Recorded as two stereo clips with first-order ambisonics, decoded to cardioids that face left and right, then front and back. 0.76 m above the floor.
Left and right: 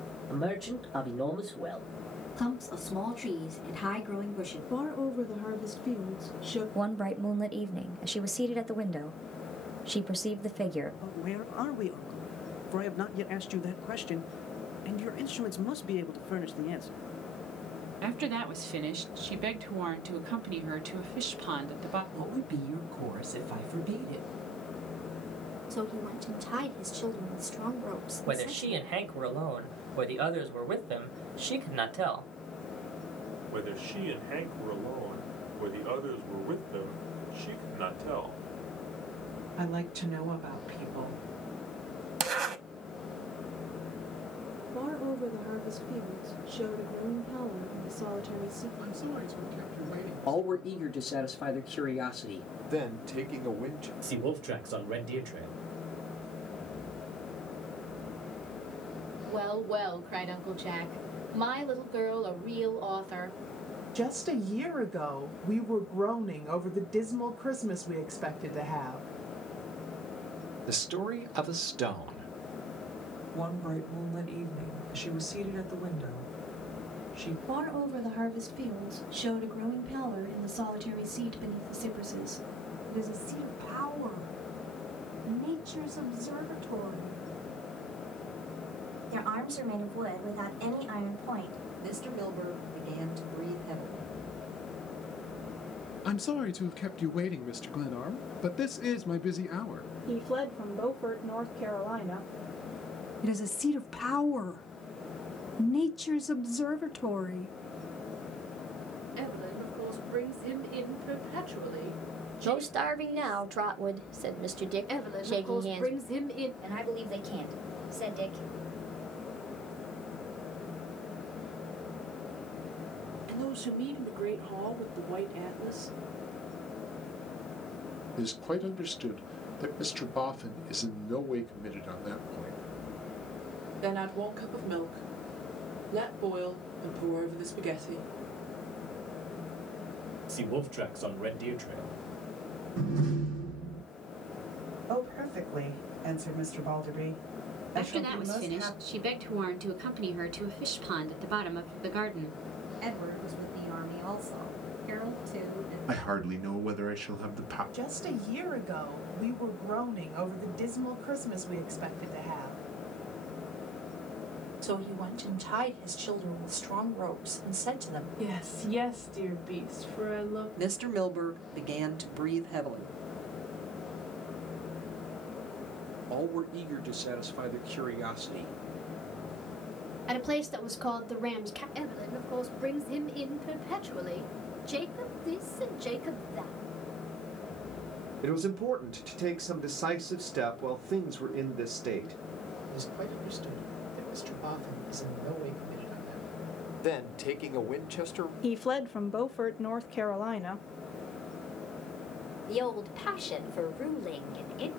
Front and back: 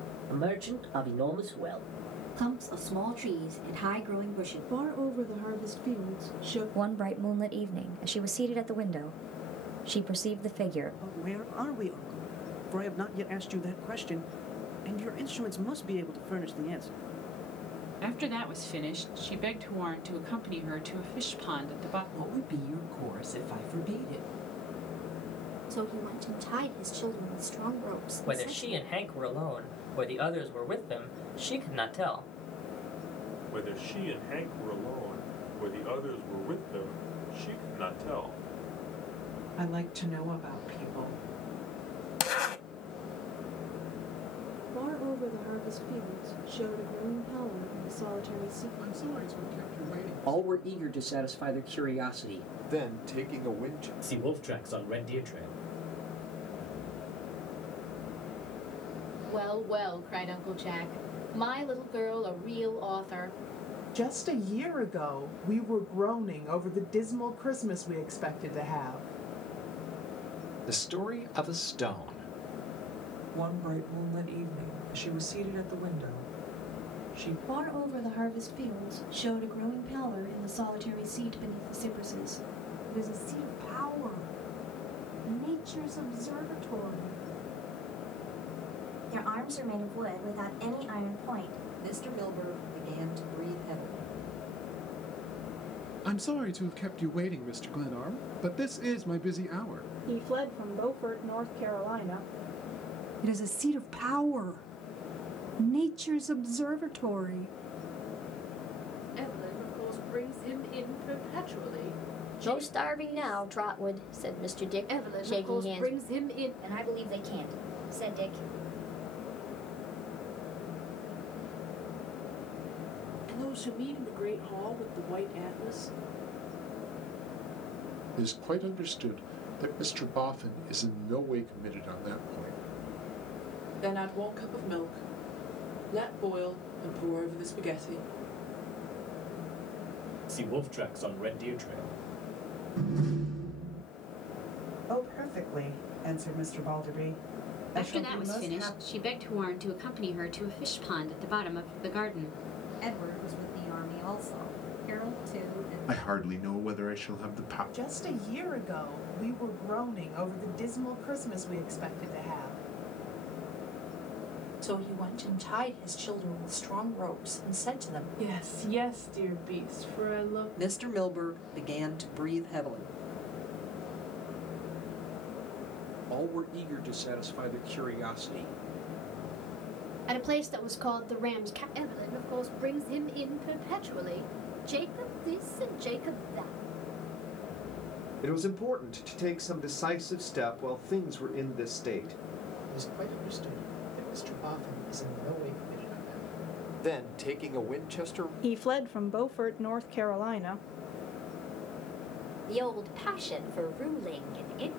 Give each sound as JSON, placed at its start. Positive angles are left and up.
{"t": 0.3, "sound": "a man speaking", "azimuth_deg": -165, "distance_m": 1.2}
{"t": 2.4, "sound": "a woman speaking", "azimuth_deg": 170, "distance_m": 1.8}
{"t": 4.7, "sound": "a woman speaking", "azimuth_deg": 170, "distance_m": 1.7}
{"t": 6.8, "sound": "a woman speaking", "azimuth_deg": -170, "distance_m": 0.5}
{"t": 11.0, "sound": "a man speaking", "azimuth_deg": 85, "distance_m": 0.6}
{"t": 18.0, "sound": "a woman speaking", "azimuth_deg": -115, "distance_m": 1.1}
{"t": 22.1, "sound": "a woman speaking", "azimuth_deg": -80, "distance_m": 3.5}
{"t": 25.7, "sound": "a woman speaking", "azimuth_deg": -155, "distance_m": 1.7}
{"t": 28.3, "sound": "a man speaking", "azimuth_deg": -75, "distance_m": 1.6}
{"t": 33.5, "sound": "a man speaking", "azimuth_deg": -90, "distance_m": 3.5}
{"t": 39.6, "sound": "a woman speaking", "azimuth_deg": -95, "distance_m": 3.5}
{"t": 42.2, "sound": "a zipper", "azimuth_deg": -35, "distance_m": 0.8}
{"t": 44.7, "sound": "a woman speaking", "azimuth_deg": -145, "distance_m": 1.7}
{"t": 48.8, "sound": "a man speaking", "azimuth_deg": -85, "distance_m": 4.5}
{"t": 50.3, "sound": "a man speaking", "azimuth_deg": 150, "distance_m": 1.2}
{"t": 52.7, "sound": "a man speaking", "azimuth_deg": -140, "distance_m": 1.5}
{"t": 54.0, "sound": "a man speaking", "azimuth_deg": -95, "distance_m": 2.5}
{"t": 59.3, "sound": "a woman speaking", "azimuth_deg": -85, "distance_m": 2.0}
{"t": 64.0, "sound": "a woman speaking", "azimuth_deg": -50, "distance_m": 1.0}
{"t": 70.7, "sound": "a man speaking", "azimuth_deg": -90, "distance_m": 1.4}
{"t": 73.3, "sound": "a woman speaking", "azimuth_deg": -160, "distance_m": 2.0}
{"t": 77.5, "sound": "a woman speaking", "azimuth_deg": -130, "distance_m": 2.5}
{"t": 82.9, "sound": "a woman speaking", "azimuth_deg": -80, "distance_m": 4.0}
{"t": 89.1, "sound": "a woman speaking", "azimuth_deg": -100, "distance_m": 4.0}
{"t": 91.8, "sound": "a woman speaking", "azimuth_deg": -125, "distance_m": 2.5}
{"t": 96.0, "sound": "a man speaking", "azimuth_deg": 100, "distance_m": 0.5}
{"t": 100.1, "sound": "a woman speaking", "azimuth_deg": -160, "distance_m": 1.6}
{"t": 103.2, "sound": "a woman speaking", "azimuth_deg": 165, "distance_m": 0.8}
{"t": 109.2, "sound": "a woman speaking", "azimuth_deg": -70, "distance_m": 3.0}
{"t": 112.5, "sound": "a woman speaking", "azimuth_deg": -75, "distance_m": 0.9}
{"t": 114.9, "sound": "a woman speaking", "azimuth_deg": -160, "distance_m": 1.5}
{"t": 116.6, "sound": "a woman speaking", "azimuth_deg": -140, "distance_m": 2.0}
{"t": 123.3, "sound": "a man speaking", "azimuth_deg": -90, "distance_m": 1.5}
{"t": 128.2, "sound": "a man speaking", "azimuth_deg": 170, "distance_m": 0.9}
{"t": 133.8, "sound": "a woman speaking", "azimuth_deg": -95, "distance_m": 2.0}
{"t": 140.3, "sound": "a man speaking", "azimuth_deg": -120, "distance_m": 2.0}
{"t": 142.8, "sound": "a door slam", "azimuth_deg": -100, "distance_m": 4.5}
{"t": 144.9, "sound": "a woman speaking", "azimuth_deg": -105, "distance_m": 3.5}
{"t": 147.8, "sound": "a woman speaking", "azimuth_deg": -65, "distance_m": 2.0}
{"t": 152.8, "sound": "a woman speaking", "azimuth_deg": -45, "distance_m": 1.1}
{"t": 155.9, "sound": "a man speaking", "azimuth_deg": -50, "distance_m": 1.4}
{"t": 157.7, "sound": "a woman speaking", "azimuth_deg": -80, "distance_m": 2.0}
{"t": 164.6, "sound": "a woman speaking", "azimuth_deg": -95, "distance_m": 3.0}
{"t": 168.2, "sound": "a woman speaking", "azimuth_deg": -170, "distance_m": 1.8}
{"t": 170.6, "sound": "a woman speaking", "azimuth_deg": -95, "distance_m": 1.2}
{"t": 176.1, "sound": "a man speaking", "azimuth_deg": -125, "distance_m": 1.3}
{"t": 180.1, "sound": "a woman speaking", "azimuth_deg": -170, "distance_m": 1.5}
{"t": 181.8, "sound": "a woman speaking", "azimuth_deg": -175, "distance_m": 1.2}
{"t": 188.2, "sound": "a man speaking", "azimuth_deg": -80, "distance_m": 1.0}
{"t": 192.7, "sound": "a man speaking", "azimuth_deg": -120, "distance_m": 2.5}
{"t": 196.8, "sound": "a man speaking", "azimuth_deg": 85, "distance_m": 0.7}
{"t": 198.4, "sound": "a woman speaking", "azimuth_deg": 30, "distance_m": 0.6}
{"t": 202.5, "sound": "a woman speaking", "azimuth_deg": 100, "distance_m": 0.9}